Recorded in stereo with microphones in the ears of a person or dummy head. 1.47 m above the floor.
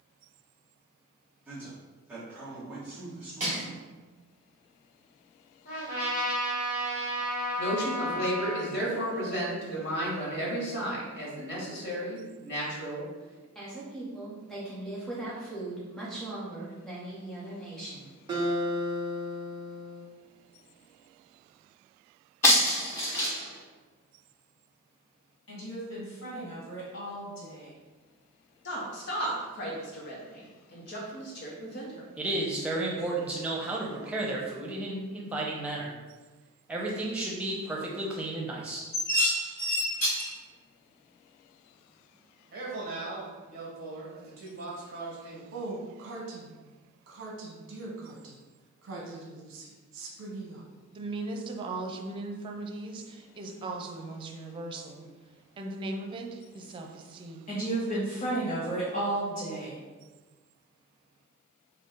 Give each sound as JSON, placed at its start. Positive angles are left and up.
{"t": 1.4, "sound": "a man speaking", "side_deg": -10, "distance_m": 1.4}
{"t": 3.4, "sound": "crushing", "side_deg": -40, "distance_m": 1.5}
{"t": 5.7, "sound": "a trumpet", "side_deg": 45, "distance_m": 1.4}
{"t": 7.6, "sound": "a man speaking", "side_deg": 65, "distance_m": 1.4}
{"t": 13.6, "sound": "a woman speaking", "side_deg": 5, "distance_m": 1.1}
{"t": 18.3, "sound": "a guitar", "side_deg": -25, "distance_m": 1.1}
{"t": 22.4, "sound": "breaking glass", "side_deg": 15, "distance_m": 1.1}
{"t": 25.5, "sound": "a woman speaking", "side_deg": 80, "distance_m": 1.8}
{"t": 28.6, "sound": "a woman speaking", "side_deg": 60, "distance_m": 0.9}
{"t": 32.2, "sound": "a man speaking", "side_deg": -5, "distance_m": 0.7}
{"t": 38.9, "sound": "dishes clattering", "side_deg": 65, "distance_m": 1.7}
{"t": 42.5, "sound": "a man speaking", "side_deg": -50, "distance_m": 1.2}
{"t": 45.5, "sound": "a woman speaking", "side_deg": -75, "distance_m": 1.0}
{"t": 51.0, "sound": "a woman speaking", "side_deg": -30, "distance_m": 0.5}
{"t": 57.5, "sound": "a woman speaking", "side_deg": 40, "distance_m": 0.7}